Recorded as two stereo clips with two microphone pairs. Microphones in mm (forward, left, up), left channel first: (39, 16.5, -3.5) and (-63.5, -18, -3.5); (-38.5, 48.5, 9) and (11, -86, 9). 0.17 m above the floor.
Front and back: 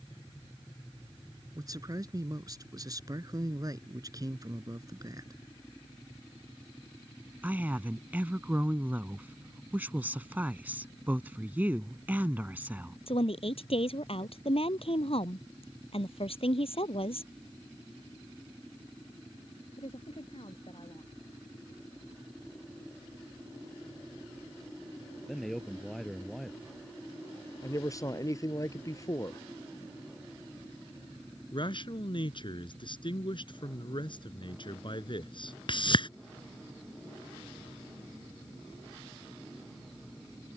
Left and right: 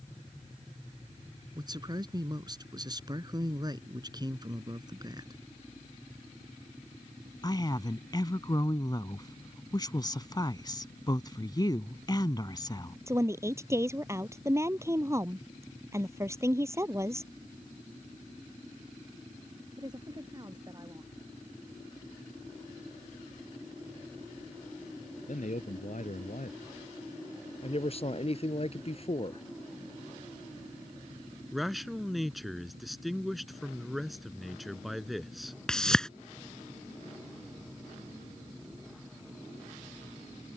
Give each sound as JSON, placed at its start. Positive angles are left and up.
{"t": 1.6, "sound": "a man speaking", "azimuth_deg": -120}
{"t": 7.4, "sound": "a woman speaking", "azimuth_deg": 140}
{"t": 13.1, "sound": "a woman speaking", "azimuth_deg": 0}
{"t": 19.8, "sound": "a woman speaking", "azimuth_deg": -10}
{"t": 25.3, "sound": "a man speaking", "azimuth_deg": 105}
{"t": 27.6, "sound": "a man speaking", "azimuth_deg": 75}
{"t": 31.5, "sound": "a man speaking", "azimuth_deg": 20}
{"t": 35.7, "sound": "a whoosh", "azimuth_deg": 25}